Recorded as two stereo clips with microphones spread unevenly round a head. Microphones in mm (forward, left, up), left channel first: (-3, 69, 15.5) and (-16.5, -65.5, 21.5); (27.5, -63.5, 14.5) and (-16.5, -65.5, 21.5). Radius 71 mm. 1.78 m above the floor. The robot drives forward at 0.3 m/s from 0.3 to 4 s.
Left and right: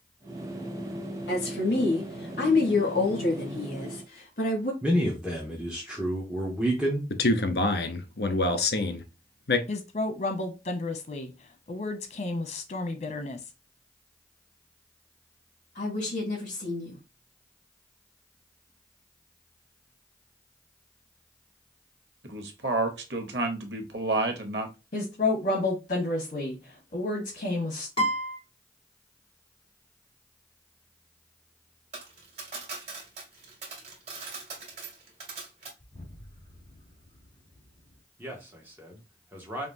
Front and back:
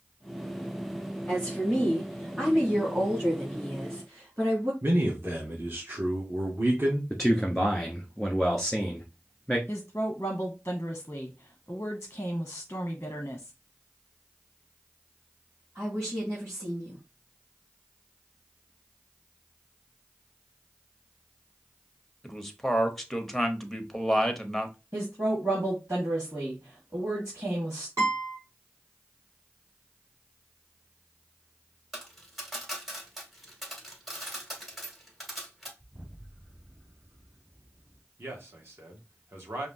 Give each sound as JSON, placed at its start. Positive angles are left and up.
{"t": 1.3, "sound": "a woman speaking", "azimuth_deg": 90, "distance_m": 2.0}
{"t": 4.8, "sound": "a man speaking", "azimuth_deg": -175, "distance_m": 1.0}
{"t": 7.1, "sound": "a man speaking", "azimuth_deg": 90, "distance_m": 1.0}
{"t": 9.7, "sound": "a woman speaking", "azimuth_deg": 65, "distance_m": 0.5}
{"t": 15.8, "sound": "a woman speaking", "azimuth_deg": 125, "distance_m": 2.5}
{"t": 22.2, "sound": "a man speaking", "azimuth_deg": -80, "distance_m": 1.1}
{"t": 24.9, "sound": "a woman speaking", "azimuth_deg": 115, "distance_m": 1.5}
{"t": 28.0, "sound": "a guitar", "azimuth_deg": 140, "distance_m": 3.0}
{"t": 31.9, "sound": "a dropped coin", "azimuth_deg": -95, "distance_m": 1.9}
{"t": 35.8, "sound": "an explosion", "azimuth_deg": 145, "distance_m": 3.5}
{"t": 38.2, "sound": "a man speaking", "azimuth_deg": -170, "distance_m": 1.4}